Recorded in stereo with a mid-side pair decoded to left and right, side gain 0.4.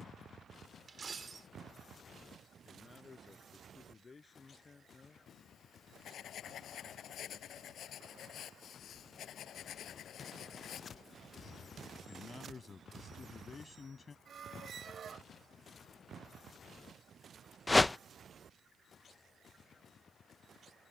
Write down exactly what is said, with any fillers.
In matters of preservation, you can't know. In matters of preservation, cha-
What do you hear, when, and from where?
0.9 s a dropped coin: 45° right
2.6 s a man speaking: 35° left
5.3 s writing: 70° left
12.1 s a man speaking: 40° left
14.2 s a squeak: 55° right
17.7 s a whoosh: 20° left